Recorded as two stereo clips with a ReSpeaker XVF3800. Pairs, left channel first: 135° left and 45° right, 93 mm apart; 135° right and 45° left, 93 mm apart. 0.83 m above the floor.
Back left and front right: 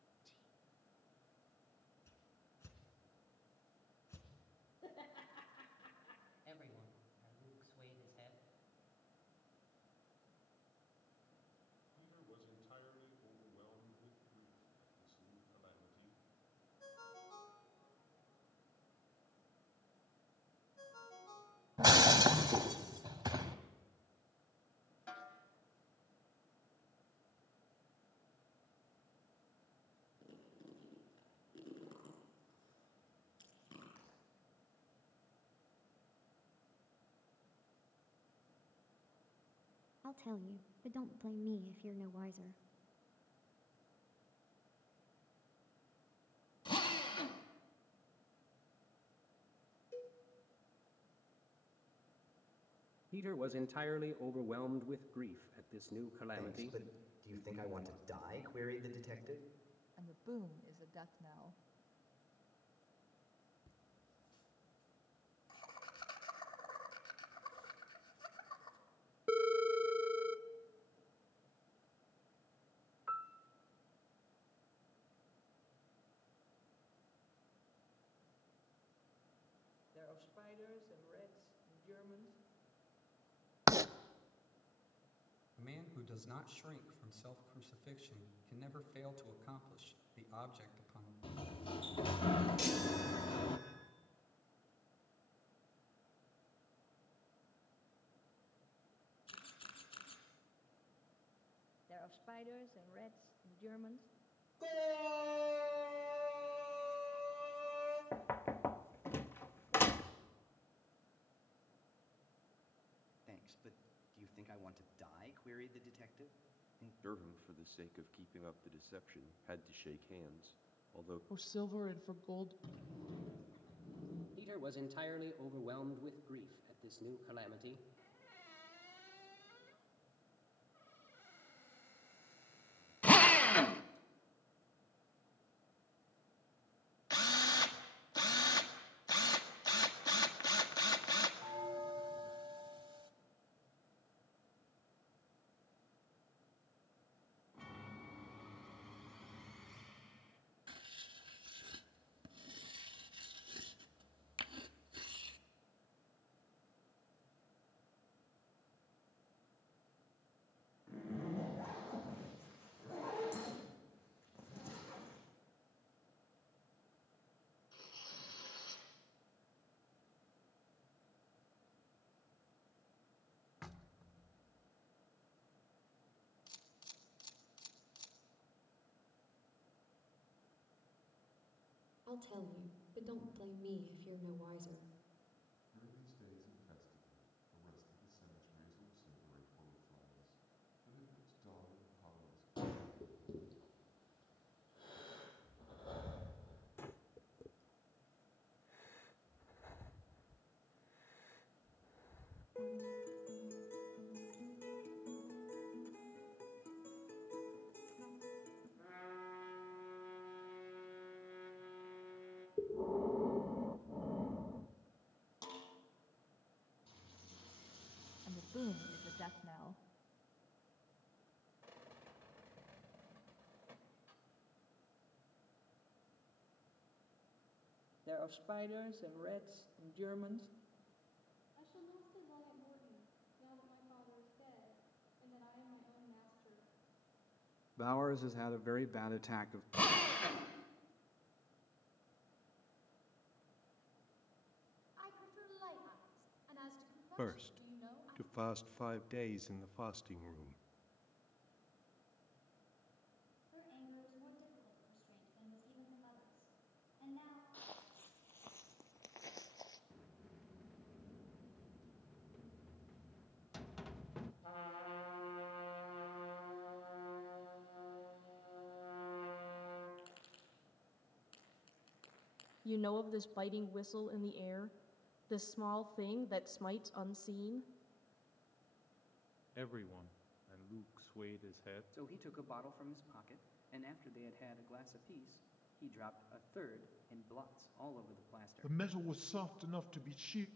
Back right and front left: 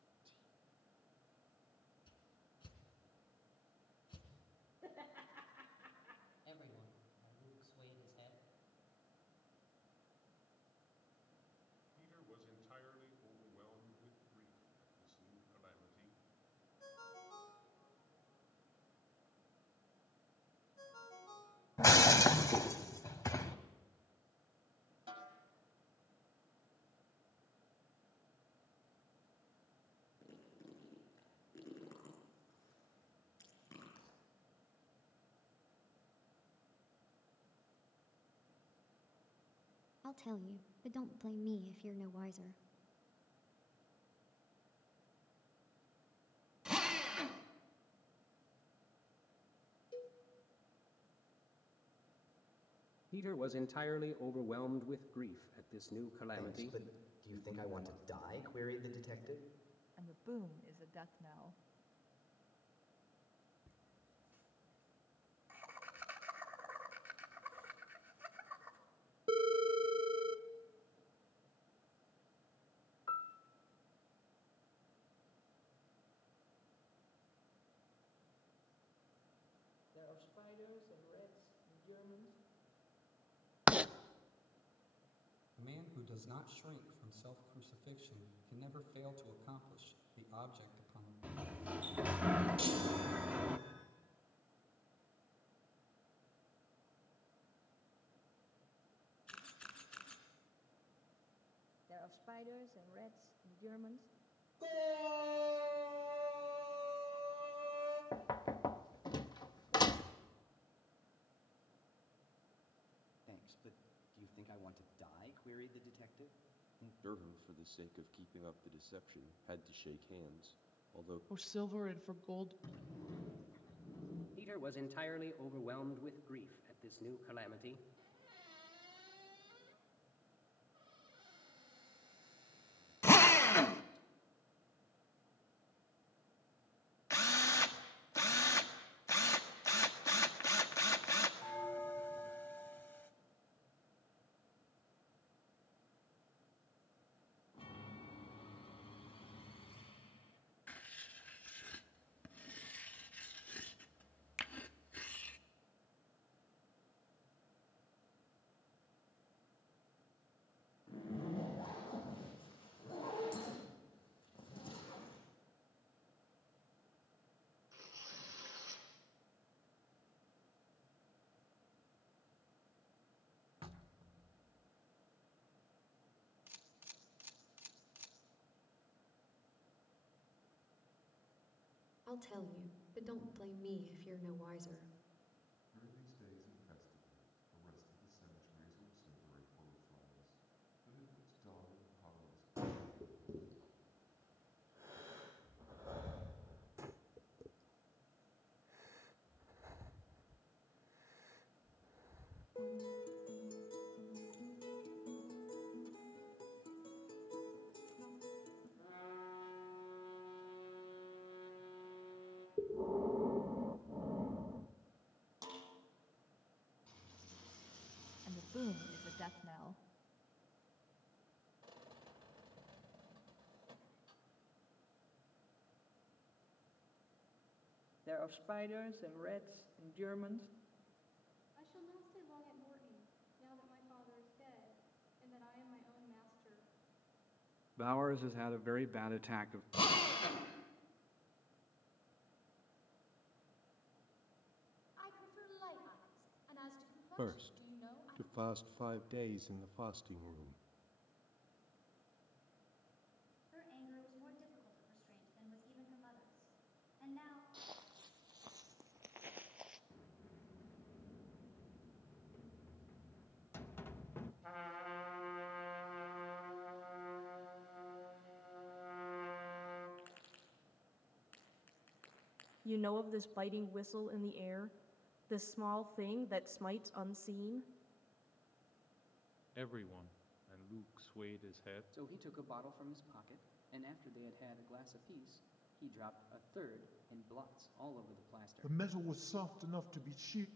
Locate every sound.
0.2 s whispering: 45° left, 1.8 m
2.1 s a whoosh: 165° right, 3.5 m
4.8 s laughter: 110° left, 2.5 m
6.5 s a man speaking: 155° right, 5 m
12.0 s a man speaking: 125° left, 4.5 m
16.8 s a ringtone: straight behind, 3 m
21.8 s breaking glass: 85° right, 1.5 m
25.1 s a snare drum: 60° left, 6 m
30.2 s chewing: 175° left, 9 m
34.0 s writing: 155° right, 8.5 m
40.0 s a woman speaking: 35° right, 0.8 m
46.6 s a drill: 125° left, 1.7 m
49.9 s a cowbell: 160° right, 3 m
53.1 s a man speaking: 100° right, 0.9 m
56.4 s a man speaking: 100° right, 3.5 m
60.0 s a woman speaking: 15° right, 0.9 m
63.7 s laughter: 110° left, 2.5 m
69.3 s a phone ringing: 25° left, 0.9 m
73.1 s a piano: 110° right, 0.7 m
79.9 s a woman speaking: 135° right, 3 m
83.7 s writing: 25° right, 0.5 m
85.6 s a man speaking: 40° left, 3.5 m
91.2 s a sliding door: 115° left, 1.1 m
92.6 s a chime: 40° left, 7.5 m
99.3 s a camera shutter: 145° left, 3.5 m
101.9 s a woman speaking: 65° left, 1.2 m
104.6 s a shout: 45° left, 3 m
108.1 s knocking: 165° right, 0.8 m
113.3 s a man speaking: 130° right, 1.9 m
117.0 s a man speaking: 25° left, 0.9 m
121.3 s a woman speaking: 125° left, 0.8 m
122.6 s a sliding door: 175° left, 7 m
124.4 s a man speaking: 70° right, 1.7 m
128.0 s a squeak: 70° left, 2.0 m
133.0 s a drill: 165° right, 0.7 m
137.1 s a drill: 170° left, 1.7 m
141.4 s a bell: 70° right, 1.4 m
147.5 s a chime: 140° right, 2.5 m
150.7 s writing: 65° right, 0.7 m
154.4 s a finger snap: 125° left, 0.7 m
160.9 s a zipper: 160° right, 8 m
167.7 s tearing paper: 95° left, 6 m
173.6 s knocking: 45° left, 1.2 m
176.5 s a camera shutter: 110° left, 1.8 m
182.1 s a woman speaking: 40° right, 2.5 m
185.7 s a man speaking: 175° left, 5 m
192.6 s breathing: 100° left, 5 m
196.8 s breathing: 85° left, 0.5 m
202.6 s a guitar: 160° right, 2.5 m
208.8 s a trumpet: 150° right, 5.5 m
212.6 s breathing: 65° left, 1.1 m
215.4 s a snare drum: 90° left, 7.5 m
216.9 s a dropped coin: 150° left, 9.5 m
218.3 s a woman speaking: 140° left, 1.0 m
221.6 s a rattle: 20° left, 3 m
228.1 s a woman speaking: 25° right, 1.4 m
231.6 s a woman speaking: 130° left, 3 m
237.8 s a man speaking: 105° left, 0.7 m
239.7 s a drill: 150° right, 3 m
245.0 s a woman speaking: 90° right, 3 m
247.2 s a man speaking: 55° left, 0.7 m
253.5 s a woman speaking: 145° left, 4.5 m
257.5 s footsteps: 65° left, 1.9 m; by 259.8 s 125° left, 1.1 m
259.9 s a sliding door: 130° right, 0.7 m
264.4 s a trumpet: 135° left, 4.5 m
270.0 s tapping: 155° left, 6.5 m
272.6 s a woman speaking: 100° left, 0.9 m
279.6 s a man speaking: 165° left, 0.6 m
281.9 s a man speaking: 75° left, 1.7 m
288.6 s a man speaking: 30° left, 1.0 m